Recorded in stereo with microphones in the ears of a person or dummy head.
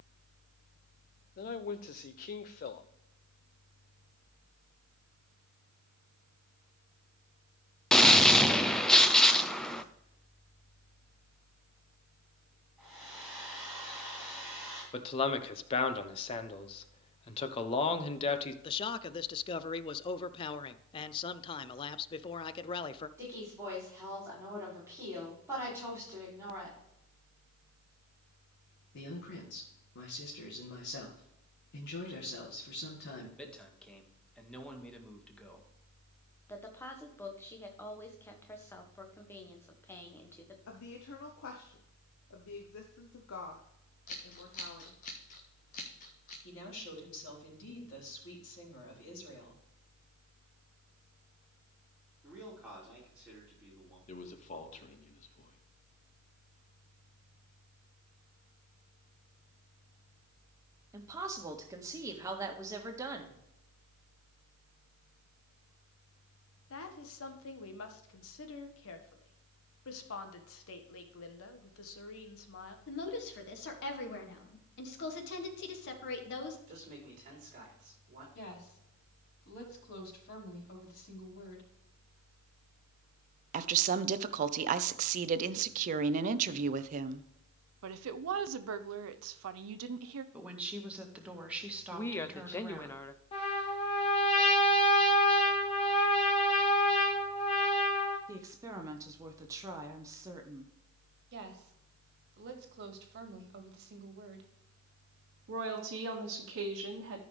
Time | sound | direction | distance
1.4 | a man speaking | 40° left (ahead or behind) | 0.5 m
7.9 | a gunshot | centre (ahead or behind) | 0.6 m
12.8 | a hair dryer | 5° right (ahead or behind) | 3 m
14.9 | a man speaking | 30° left (ahead or behind) | 0.9 m
18.6 | a man speaking | 30° left (ahead or behind) | 0.5 m
23.2 | a woman speaking | 15° right (ahead or behind) | 5.5 m
28.9 | a man speaking | 60° left (ahead or behind) | 1.9 m
33.4 | a man speaking | 5° left (ahead or behind) | 1.8 m
36.5 | a woman speaking | 15° left (ahead or behind) | 1.3 m
40.7 | a woman speaking | 75° left (ahead or behind) | 0.9 m
44.1 | scissors | 45° left (ahead or behind) | 1.3 m
46.4 | a woman speaking | 75° left (ahead or behind) | 4 m
52.2 | a man speaking | 5° right (ahead or behind) | 5.5 m
54.1 | a man speaking | 40° left (ahead or behind) | 1.6 m
60.9 | a woman speaking | 20° right (ahead or behind) | 1.6 m
66.7 | a woman speaking | 80° left | 1.5 m
72.9 | a woman speaking | 65° left (ahead or behind) | 2 m
76.7 | a man speaking | 45° right (ahead or behind) | 3.5 m
78.3 | a woman speaking | 60° left (ahead or behind) | 4.5 m
83.5 | a woman speaking | 40° right (ahead or behind) | 0.7 m
87.8 | a woman speaking | 80° right | 0.7 m
90.3 | a woman speaking | 10° right (ahead or behind) | 1.7 m
91.9 | a woman speaking | 15° left (ahead or behind) | 0.6 m
93.3 | a trumpet | 30° left (ahead or behind) | 1.6 m
98.3 | a woman speaking | 20° right (ahead or behind) | 0.9 m
101.3 | a woman speaking | 60° right (ahead or behind) | 1.7 m
105.5 | a woman speaking | 70° right (ahead or behind) | 1.6 m